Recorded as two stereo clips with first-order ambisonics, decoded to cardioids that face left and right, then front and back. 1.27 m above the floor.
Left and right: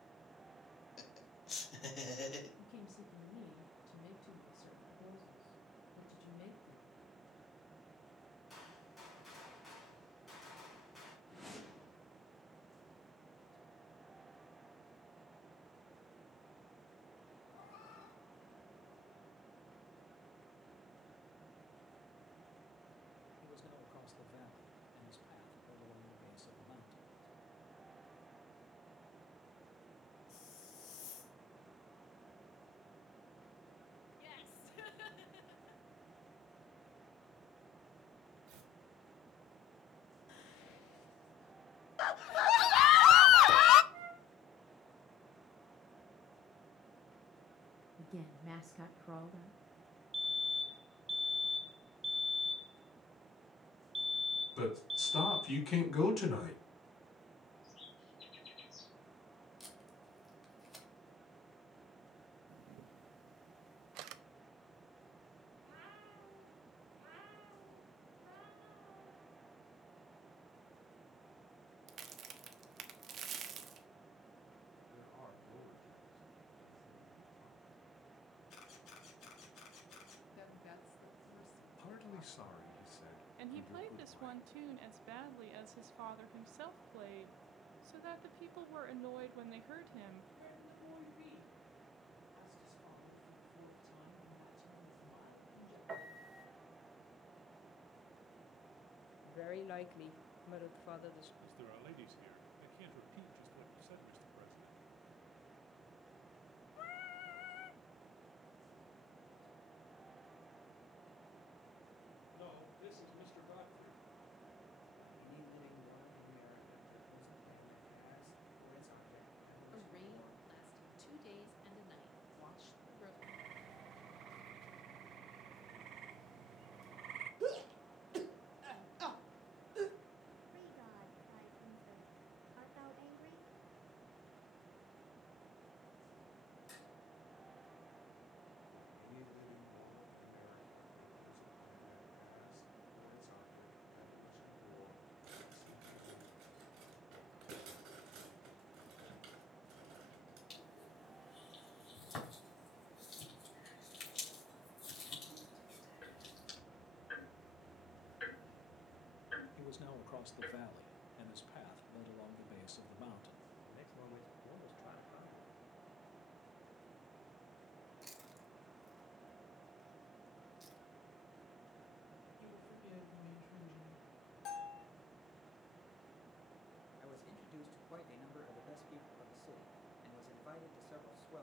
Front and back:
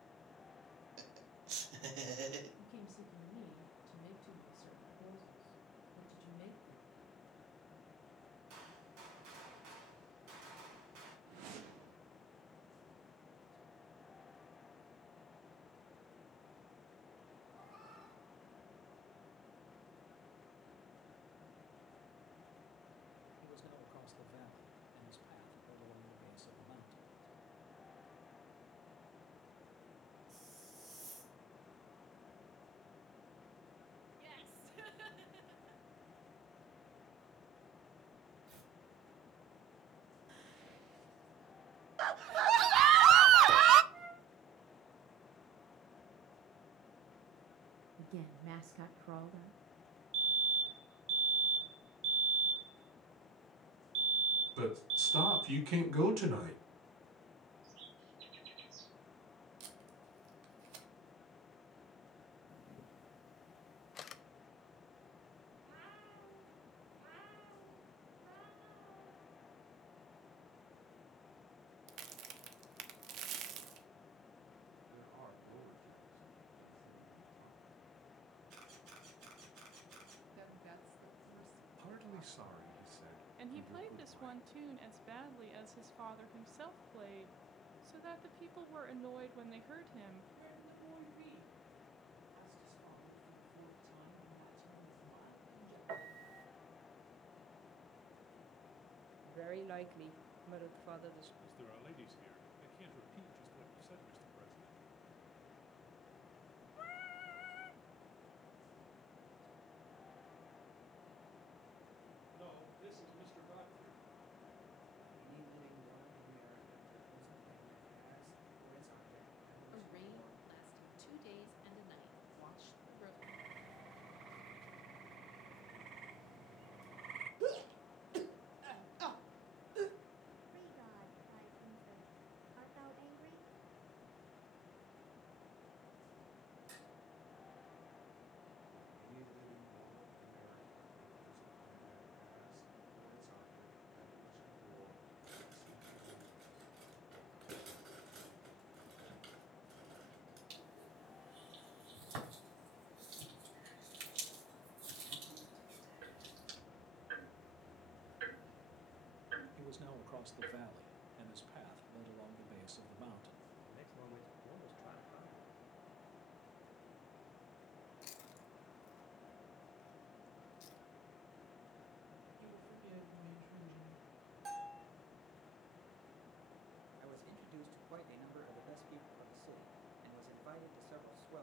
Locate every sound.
1.0 s laughter: 150° left, 3 m; by 2.5 s 170° left, 3.5 m
2.6 s a woman speaking: 45° left, 1.7 m
8.5 s a gunshot: 175° left, 5 m
11.3 s a whoosh: 175° left, 1.8 m
17.5 s a cat meowing: 90° left, 3 m
23.4 s a man speaking: 30° left, 1.6 m
30.3 s a hiss: 115° left, 3.5 m
34.2 s laughter: 120° left, 1.0 m
38.5 s tearing paper: 120° right, 3 m
40.3 s whispering: 125° left, 2 m
42.0 s a scream: 135° left, 0.6 m
43.9 s a flute: 105° right, 1.4 m
48.0 s a woman speaking: 175° right, 0.9 m
50.1 s a fire alarm: 165° right, 1.3 m
54.6 s a man speaking: 155° left, 5.5 m
57.6 s a bird: 160° left, 2 m
59.6 s tape being pulled: straight behind, 2 m
62.5 s a camera shutter: 60° right, 0.7 m
65.6 s a cat meowing: 135° right, 2.5 m
71.9 s a crack: 145° right, 1.1 m
74.9 s a man speaking: straight behind, 2.5 m
78.5 s a camera shutter: 140° left, 3 m
80.3 s a woman speaking: 140° left, 1.9 m
81.8 s a man speaking: 140° left, 1.5 m
83.4 s a woman speaking: 120° right, 0.7 m
90.4 s a woman speaking: 165° left, 3.5 m
95.9 s a piano: 155° right, 1.8 m
99.2 s a woman speaking: 135° left, 0.7 m
101.4 s a man speaking: 85° right, 1.0 m
106.8 s singing: 55° left, 0.7 m
112.3 s a man speaking: 110° left, 3.5 m
115.0 s a man speaking: 125° left, 3 m
119.7 s a woman speaking: 20° left, 1.6 m
123.2 s a bird: 130° right, 0.9 m
127.4 s a shout: 150° right, 1.3 m
130.5 s a woman speaking: 130° right, 1.1 m
136.7 s dishes clattering: 165° left, 6 m
138.7 s a man speaking: 120° left, 3 m
145.2 s a drawer: 125° right, 4 m
150.5 s crushing: 155° left, 5 m
156.0 s ticking: 165° left, 5.5 m
159.6 s a man speaking: 125° left, 1.2 m
163.7 s a man speaking: 50° left, 0.9 m
168.0 s chewing: 10° right, 1.3 m
172.4 s a woman speaking: 160° left, 5.5 m
174.4 s a bell: 125° left, 3.5 m
177.0 s a man speaking: 175° left, 1.1 m